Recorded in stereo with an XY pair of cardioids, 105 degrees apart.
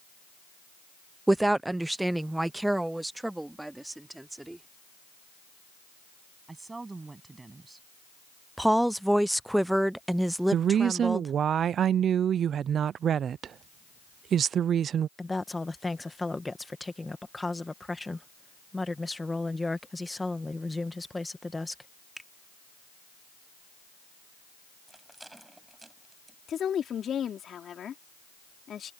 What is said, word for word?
without understanding why Carol was troubled by this intensity. I seldom went to dinners. Paul's voice quivered and his lip trembled. The reason why I knew you had not read it is the reason... And that's all the thanks a fellow gets for taking up a cause of oppression, muttered Mister Roland York as he sullenly resumed his place at the desk. "'Tis only from James, however, as she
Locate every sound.
1.3 s a woman speaking: 15° right; by 4.7 s 10° right
6.5 s a woman speaking: 20° right
8.6 s a woman speaking: 5° right
10.5 s a woman speaking: 55° right
15.2 s a woman speaking: 15° left
22.2 s a finger snap: 5° left
24.9 s a rattle: 15° right
26.5 s a woman speaking: 50° left